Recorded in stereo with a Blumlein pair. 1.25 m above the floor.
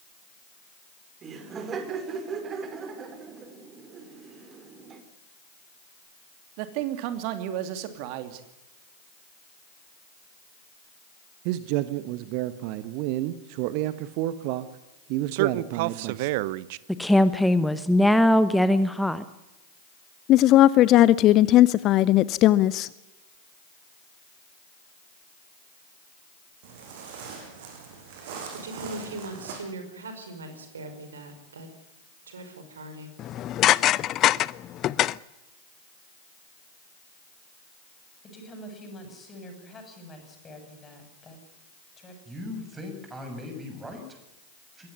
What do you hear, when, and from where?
1.2 s laughter: 25° right, 4.5 m
6.6 s a man speaking: 45° right, 2.5 m
11.4 s a man speaking: 45° right, 1.1 m
15.3 s a man speaking: 50° right, 1.0 m
16.9 s a woman speaking: straight ahead, 1.0 m
20.3 s a woman speaking: 35° left, 0.6 m
26.6 s footsteps: 50° right, 5.5 m
28.5 s a woman speaking: 70° right, 5 m
33.2 s dishes clattering: 30° left, 0.6 m
38.2 s a woman speaking: 20° left, 8 m
42.2 s a man speaking: 15° right, 7 m